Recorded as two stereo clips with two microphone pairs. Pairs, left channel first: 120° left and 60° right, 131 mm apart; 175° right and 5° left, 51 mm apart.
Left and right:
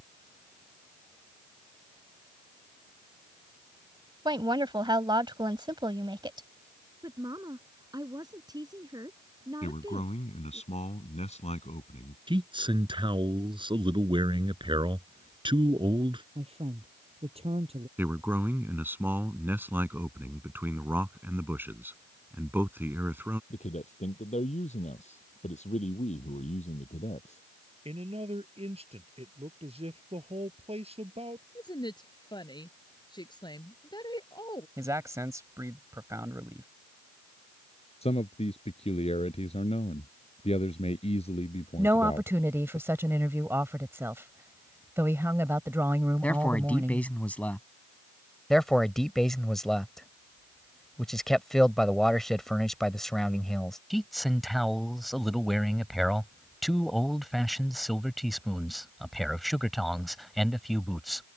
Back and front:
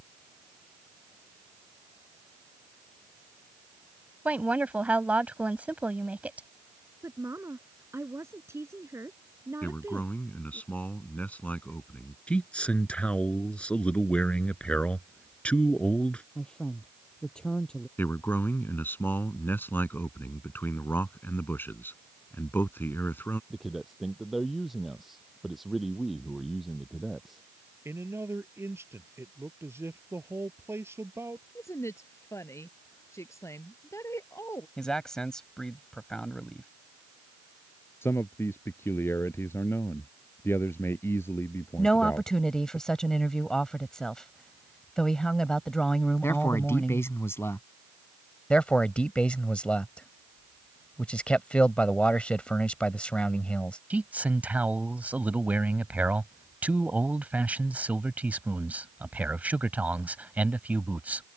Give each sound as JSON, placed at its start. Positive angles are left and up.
{"t": 4.2, "sound": "a woman speaking", "azimuth_deg": -35}
{"t": 7.0, "sound": "a woman speaking", "azimuth_deg": -5}
{"t": 9.6, "sound": "a man speaking", "azimuth_deg": 130}
{"t": 12.3, "sound": "a man speaking", "azimuth_deg": -110}
{"t": 16.4, "sound": "a man speaking", "azimuth_deg": -100}
{"t": 18.0, "sound": "a man speaking", "azimuth_deg": -135}
{"t": 23.5, "sound": "a man speaking", "azimuth_deg": 95}
{"t": 27.9, "sound": "a man speaking", "azimuth_deg": -25}
{"t": 31.6, "sound": "a woman speaking", "azimuth_deg": 175}
{"t": 34.8, "sound": "a man speaking", "azimuth_deg": -105}
{"t": 38.0, "sound": "a man speaking", "azimuth_deg": 155}
{"t": 41.8, "sound": "a woman speaking", "azimuth_deg": -110}
{"t": 46.2, "sound": "a man speaking", "azimuth_deg": -165}
{"t": 48.5, "sound": "a man speaking", "azimuth_deg": -160}
{"t": 53.9, "sound": "a man speaking", "azimuth_deg": 30}